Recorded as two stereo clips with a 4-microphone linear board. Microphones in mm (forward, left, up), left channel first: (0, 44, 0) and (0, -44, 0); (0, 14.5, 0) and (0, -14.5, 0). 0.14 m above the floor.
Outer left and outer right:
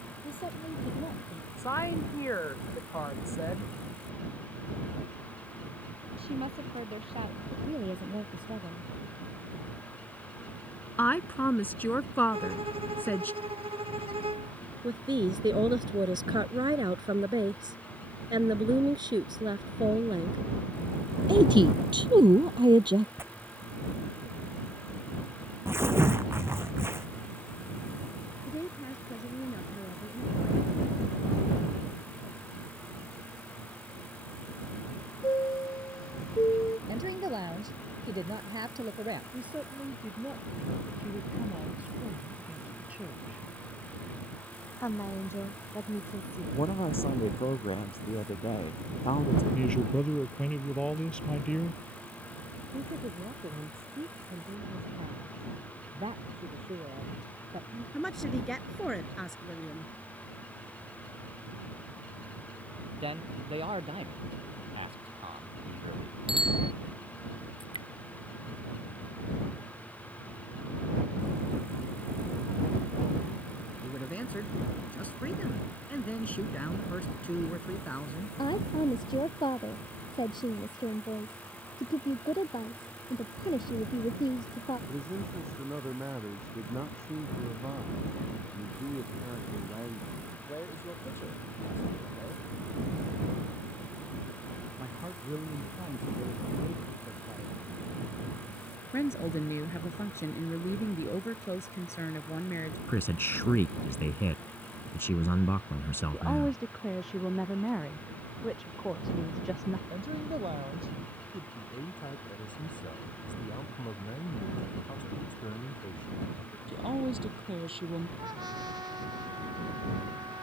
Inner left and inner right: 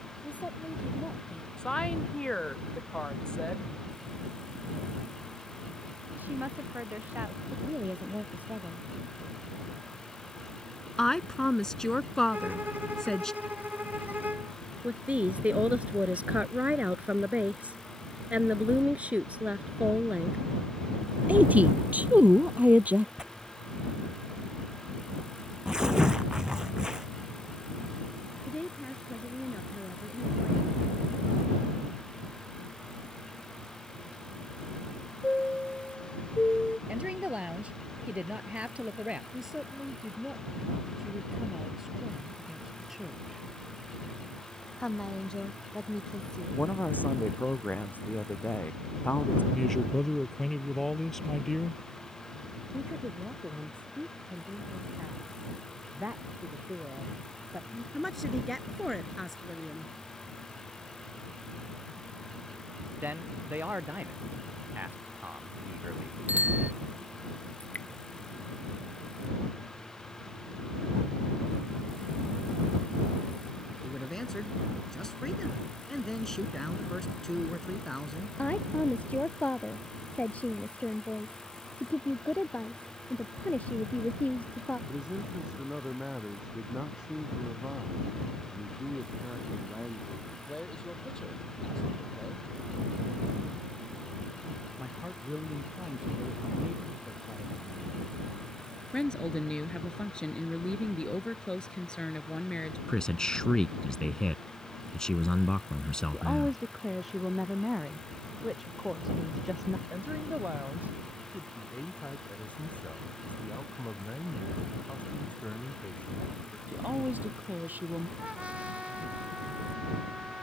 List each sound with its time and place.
0.2 s a woman speaking: 65° left (ahead or behind); by 1.5 s 55° left (ahead or behind)
1.6 s a woman speaking: 30° left (ahead or behind)
6.2 s a woman speaking: 85° right
7.5 s a woman speaking: 65° right (ahead or behind)
11.0 s a woman speaking: 20° left (ahead or behind)
12.3 s a violin: 75° right (ahead or behind)
14.8 s a woman speaking: 50° right (ahead or behind)
21.3 s a woman speaking: 55° right (ahead or behind)
23.2 s tearing paper: 25° right (ahead or behind)
28.5 s a woman speaking: 35° left (ahead or behind)
35.2 s a chime: 45° left (ahead or behind)
36.9 s a woman speaking: 45° right (ahead or behind)
39.3 s a woman speaking: 15° right (ahead or behind)
44.8 s a woman speaking: 25° left (ahead or behind)
46.6 s a woman speaking: 80° left
49.5 s a man speaking: 10° left (ahead or behind)
52.7 s a woman speaking: 80° right
57.9 s a woman speaking: 5° left (ahead or behind)
63.0 s a man speaking: 85° right
66.3 s a bicycle bell: 70° right (ahead or behind)
67.6 s dripping: 60° left (ahead or behind)
73.8 s a man speaking: 15° left (ahead or behind)
78.4 s a woman speaking: 50° left (ahead or behind)
84.9 s a man speaking: 25° right (ahead or behind)
90.5 s a man speaking: 25° left (ahead or behind)
94.8 s a man speaking: 30° right (ahead or behind)
98.9 s a woman speaking: 30° left (ahead or behind)
102.9 s a man speaking: 25° left (ahead or behind)
106.1 s a woman speaking: centre (ahead or behind)
109.9 s a woman speaking: 75° right (ahead or behind)
111.5 s a man speaking: 55° left (ahead or behind)
116.7 s a woman speaking: 75° right (ahead or behind)
118.2 s a trumpet: 45° right (ahead or behind)